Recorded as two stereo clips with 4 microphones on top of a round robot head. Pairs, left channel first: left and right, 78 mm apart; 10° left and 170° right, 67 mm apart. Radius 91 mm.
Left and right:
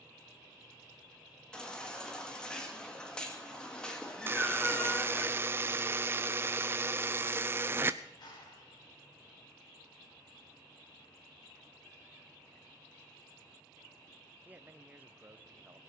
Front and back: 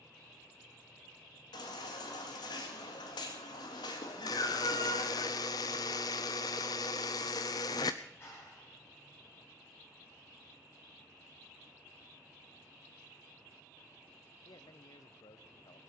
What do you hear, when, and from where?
1.5 s a baby crying: 10° left, 1.9 m
4.3 s a buzzer: 30° right, 0.5 m
8.0 s a clap: 60° left, 6 m
14.4 s a man speaking: 20° right, 0.7 m